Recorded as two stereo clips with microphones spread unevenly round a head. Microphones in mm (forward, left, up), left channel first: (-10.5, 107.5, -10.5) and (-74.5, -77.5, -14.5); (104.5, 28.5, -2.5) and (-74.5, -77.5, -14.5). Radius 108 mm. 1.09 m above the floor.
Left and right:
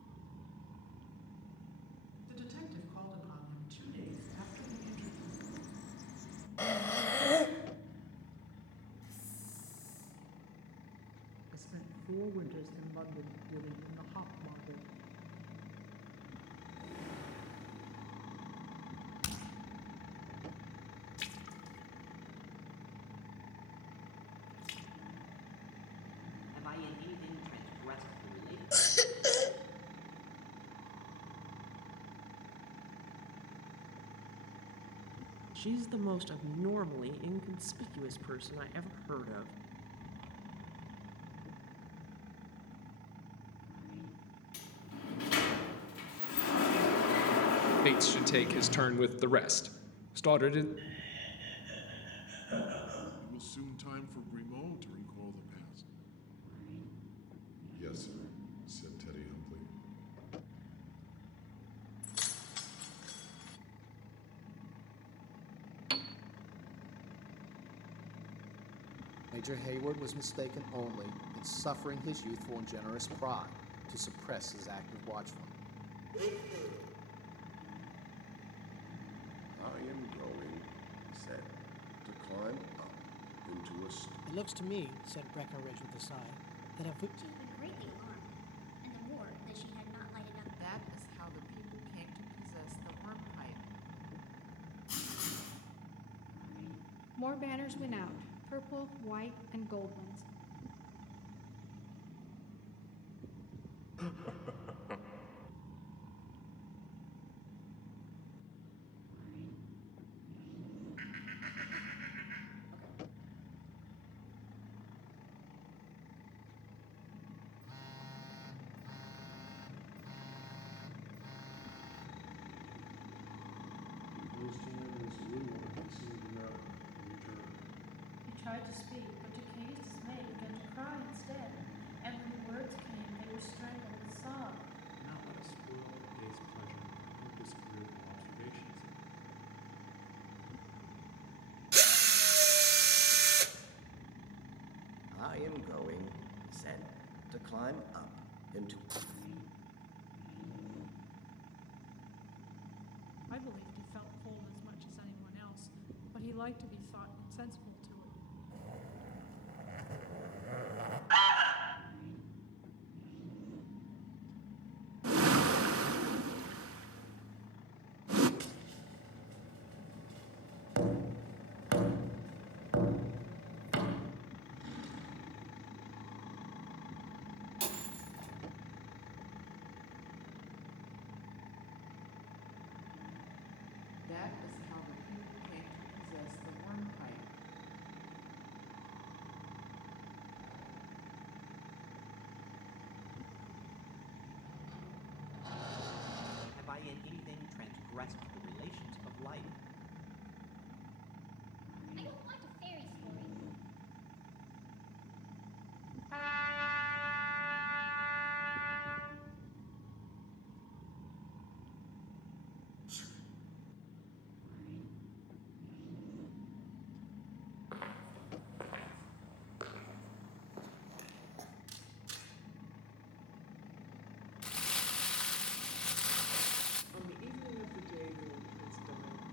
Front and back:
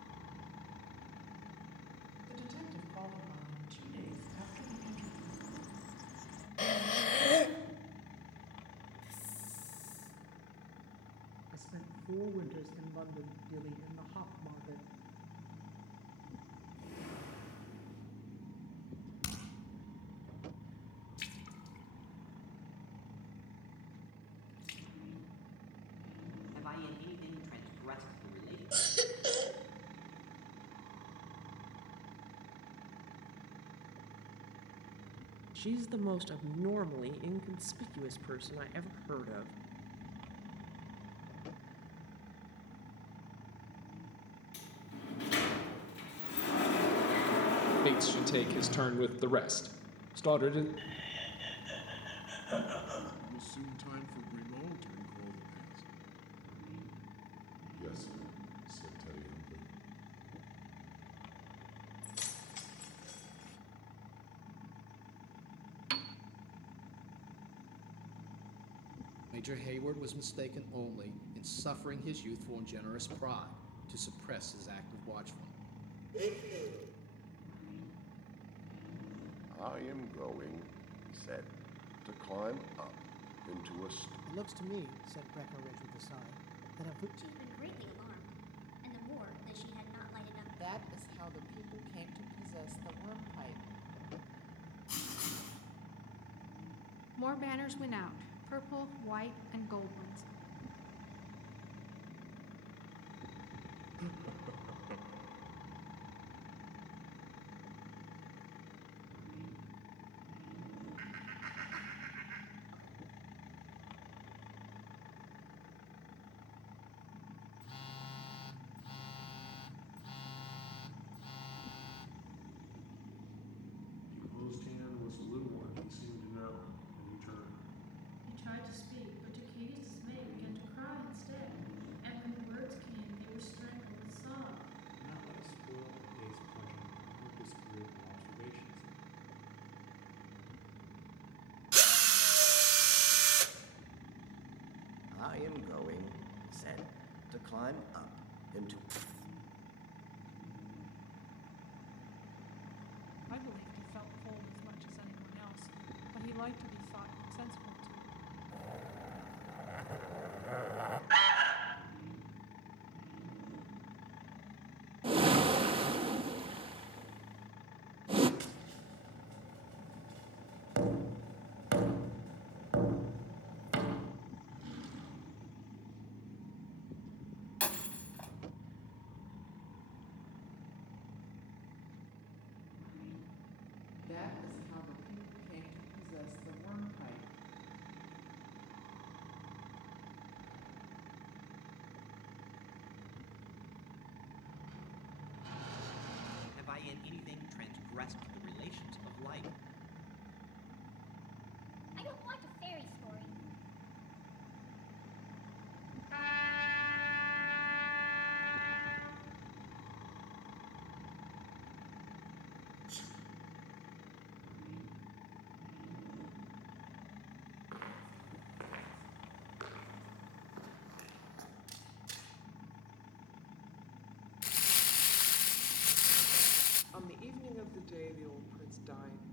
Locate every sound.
2.3 s a woman speaking: 85° right, 6 m; by 5.1 s 100° right, 8.5 m
4.1 s a bird: 40° left, 0.8 m
6.6 s breathing: straight ahead, 1.1 m
9.0 s a hiss: 5° right, 4 m
11.5 s a woman speaking: 115° right, 1.3 m
16.8 s a whoosh: 10° right, 9 m
19.2 s hammering: 75° left, 4.5 m
21.2 s a splash: 75° left, 1.2 m
26.5 s a man speaking: 45° left, 2.5 m
28.7 s a baby crying: 140° left, 0.9 m
35.5 s a woman speaking: 115° right, 1.0 m
44.5 s a sliding door: 75° left, 3 m
47.8 s a man speaking: 100° left, 1.1 m
50.8 s laughter: 60° right, 4.5 m
53.2 s a man speaking: 65° left, 1.4 m
57.7 s a man speaking: 100° left, 4 m
62.0 s keys jangling: 90° left, 1.0 m
65.9 s a piano: 175° right, 0.8 m
69.3 s a man speaking: 175° right, 1.0 m
76.1 s a blender: 100° right, 1.9 m
79.5 s a man speaking: 65° right, 1.6 m
84.3 s a man speaking: 135° left, 0.6 m
87.2 s a woman speaking: 45° left, 2.5 m
90.6 s a woman speaking: 85° right, 1.8 m
94.9 s writing: 40° left, 8 m
97.2 s a woman speaking: 15° left, 0.8 m
104.0 s laughter: 160° left, 1.1 m
111.0 s laughter: 150° right, 1.9 m
117.6 s a phone buzzing: 35° right, 1.0 m
124.1 s a man speaking: 20° left, 2.5 m
128.3 s a woman speaking: 170° left, 7.5 m
135.0 s a man speaking: 85° left, 3.5 m
141.7 s a drill: 145° right, 0.8 m
145.1 s a man speaking: 130° right, 1.7 m
148.9 s a gunshot: 175° right, 0.6 m
153.3 s a woman speaking: 35° left, 1.5 m
158.5 s a zipper: 65° right, 1.4 m
161.1 s an alarm: 105° right, 1.2 m
165.0 s a whoosh: 85° right, 0.8 m
168.4 s tapping: 120° right, 3.5 m
174.5 s a drawer: 135° right, 6.5 m
177.6 s breaking glass: 50° right, 1.5 m
184.1 s a woman speaking: 80° left, 2.5 m
190.4 s a sliding door: straight behind, 5.5 m
196.6 s a man speaking: 5° right, 1.4 m
202.0 s a woman speaking: 50° right, 2.5 m
206.1 s a trumpet: 15° right, 4 m
212.9 s a sneeze: 120° right, 8.5 m
217.7 s footsteps: 175° right, 6.5 m; by 221.5 s 165° right, 3.5 m
221.7 s a camera shutter: 105° right, 8.5 m
224.4 s crumpling: 15° right, 0.6 m
226.9 s a woman speaking: 55° right, 2.5 m